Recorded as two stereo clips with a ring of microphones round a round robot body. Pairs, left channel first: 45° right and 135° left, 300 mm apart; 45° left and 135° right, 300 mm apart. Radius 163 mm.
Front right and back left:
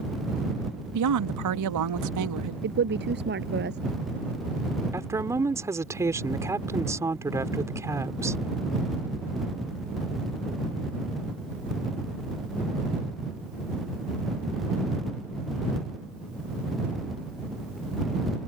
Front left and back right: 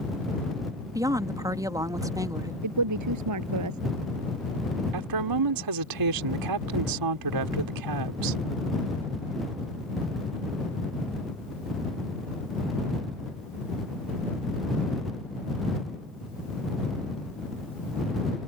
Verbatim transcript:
Beyond the party along with Spangler. It would be too smart for us. After a moment's hesitation, the captain sauntered after the cabs.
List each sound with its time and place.
0.9 s a woman speaking: 145° left
2.6 s a woman speaking: 165° right
4.9 s a woman speaking: 145° right